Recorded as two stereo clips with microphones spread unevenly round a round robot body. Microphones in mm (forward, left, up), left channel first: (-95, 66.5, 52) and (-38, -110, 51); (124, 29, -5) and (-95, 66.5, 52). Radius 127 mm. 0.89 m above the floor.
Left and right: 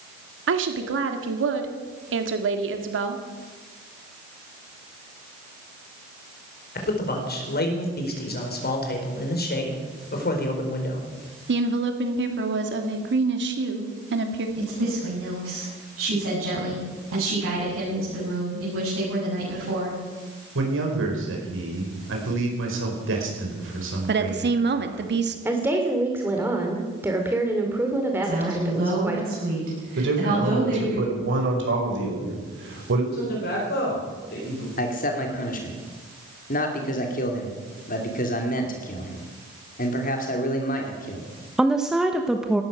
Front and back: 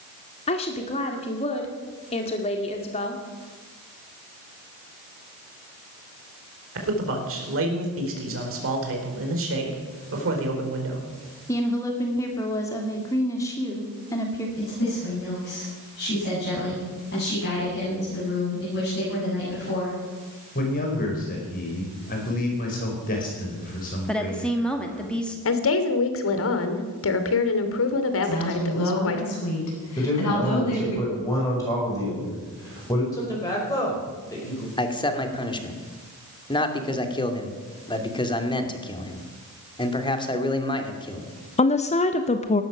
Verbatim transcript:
"I should be glad if you would," answered Lady Isabel. With the bunch, laden with beasties on a small table in the shade before the open window. The enveloping paper was of a greenish hue and appeared... "It's this way, Noakes," she said gently, as she guided him into the room in which they were the night before. "When younger," said he, "I believed myself destined for some..." But at the same moment, the beast... As days and weeks went on, there appeared an improvement of appetite that was quite sweet. The different elements are put one on top of the other. What... So they're back up. I accept my punishment. Not because I killed him, but because I meant to kill him. And perhaps I really might have killed him. On the side of the poor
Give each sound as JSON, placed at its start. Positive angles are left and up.
{"t": 0.5, "sound": "a woman speaking", "azimuth_deg": -75, "distance_m": 1.8}
{"t": 6.8, "sound": "a man speaking", "azimuth_deg": 140, "distance_m": 4.5}
{"t": 11.5, "sound": "a woman speaking", "azimuth_deg": -80, "distance_m": 2.5}
{"t": 14.6, "sound": "a woman speaking", "azimuth_deg": -60, "distance_m": 8.0}
{"t": 20.6, "sound": "a man speaking", "azimuth_deg": -65, "distance_m": 4.5}
{"t": 24.1, "sound": "a woman speaking", "azimuth_deg": -90, "distance_m": 1.8}
{"t": 25.4, "sound": "a woman speaking", "azimuth_deg": 10, "distance_m": 2.5}
{"t": 28.2, "sound": "a woman speaking", "azimuth_deg": -20, "distance_m": 9.0}
{"t": 30.0, "sound": "a man speaking", "azimuth_deg": -85, "distance_m": 5.5}
{"t": 33.1, "sound": "a man speaking", "azimuth_deg": 65, "distance_m": 4.5}
{"t": 34.8, "sound": "a man speaking", "azimuth_deg": 55, "distance_m": 2.5}
{"t": 41.6, "sound": "a woman speaking", "azimuth_deg": 15, "distance_m": 1.0}